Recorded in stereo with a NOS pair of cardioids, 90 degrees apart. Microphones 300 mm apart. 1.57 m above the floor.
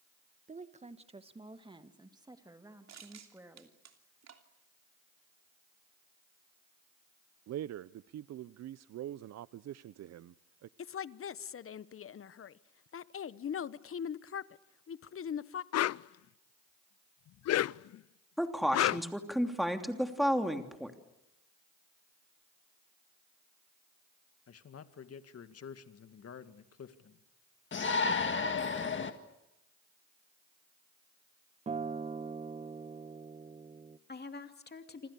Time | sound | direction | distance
0.5 | a woman speaking | 25° right | 1.8 m
2.9 | crushing | 60° right | 3 m
7.5 | a man speaking | 55° right | 0.6 m
10.8 | a woman speaking | 45° left | 1.1 m
15.7 | a whoosh | 55° left | 0.5 m
18.4 | a woman speaking | straight ahead | 3 m
24.5 | a man speaking | 50° left | 2 m
27.7 | a shout | 40° left | 1.9 m
31.7 | a guitar | 20° right | 0.9 m
34.1 | a woman speaking | 35° left | 2.5 m